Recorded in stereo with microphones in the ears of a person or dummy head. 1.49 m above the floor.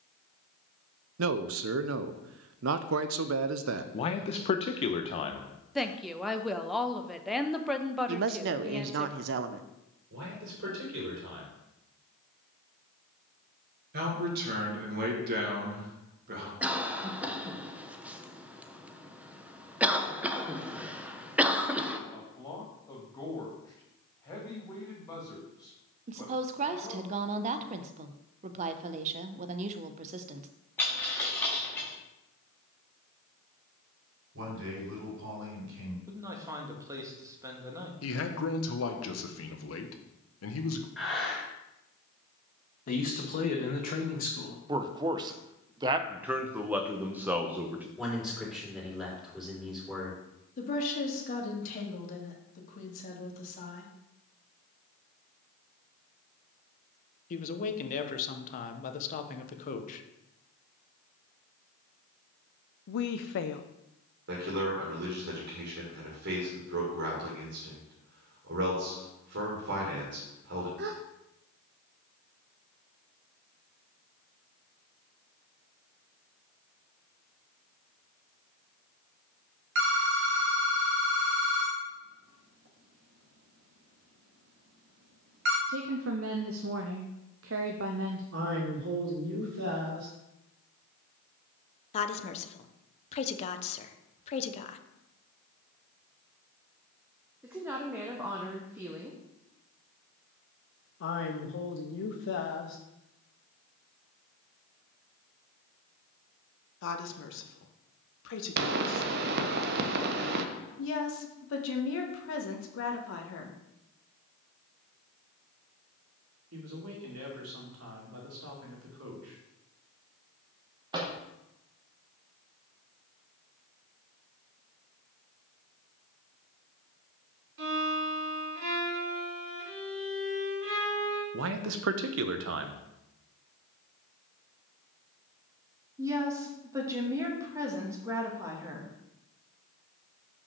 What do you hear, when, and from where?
1.2 s a man speaking: 75° right (ahead or behind), 0.6 m
3.9 s a man speaking: 25° left (ahead or behind), 0.8 m
5.8 s a woman speaking: 5° left (ahead or behind), 0.8 m
8.1 s a woman speaking: 65° right (ahead or behind), 0.5 m
10.1 s a man speaking: 70° right (ahead or behind), 3.5 m
13.9 s a man speaking: 55° right (ahead or behind), 2 m
16.6 s a cough: 5° right (ahead or behind), 1.1 m
22.1 s a man speaking: 15° left (ahead or behind), 2.5 m
26.1 s a woman speaking: 35° right (ahead or behind), 0.6 m
30.8 s a dropped coin: 5° left (ahead or behind), 1.4 m
34.3 s a man speaking: 70° right (ahead or behind), 3.5 m
36.1 s a man speaking: 15° right (ahead or behind), 1.7 m
38.0 s a man speaking: 80° left, 1.3 m
41.0 s breathing: 5° left (ahead or behind), 4 m
42.9 s a man speaking: 40° left (ahead or behind), 1.5 m
44.7 s a man speaking: 20° right (ahead or behind), 0.6 m
46.1 s a man speaking: 15° right (ahead or behind), 0.9 m
48.0 s a man speaking: 5° left (ahead or behind), 3.5 m
50.6 s a woman speaking: 55° left (ahead or behind), 2 m
57.3 s a man speaking: 55° left (ahead or behind), 1.1 m
62.9 s a woman speaking: 55° left (ahead or behind), 0.6 m
64.3 s a man speaking: 65° right (ahead or behind), 2.5 m
70.8 s a gasp: 55° right (ahead or behind), 0.6 m
79.8 s a phone ringing: 60° right (ahead or behind), 1.4 m
85.7 s a woman speaking: 65° right (ahead or behind), 0.6 m
88.3 s a man speaking: 70° right (ahead or behind), 2 m
91.9 s a woman speaking: 45° left (ahead or behind), 0.9 m
97.4 s a woman speaking: 20° right (ahead or behind), 0.8 m
101.0 s a man speaking: 60° left (ahead or behind), 1.3 m
106.8 s a woman speaking: 80° left, 1.1 m
108.6 s a pop: 55° right (ahead or behind), 0.8 m
110.8 s a woman speaking: 90° left, 1.5 m
116.5 s a man speaking: 80° right, 2.5 m
120.9 s a microwave: 25° right (ahead or behind), 0.9 m
127.6 s a violin: 70° right (ahead or behind), 3 m
131.3 s a man speaking: 75° right (ahead or behind), 0.8 m
136.0 s a woman speaking: 15° right (ahead or behind), 1.9 m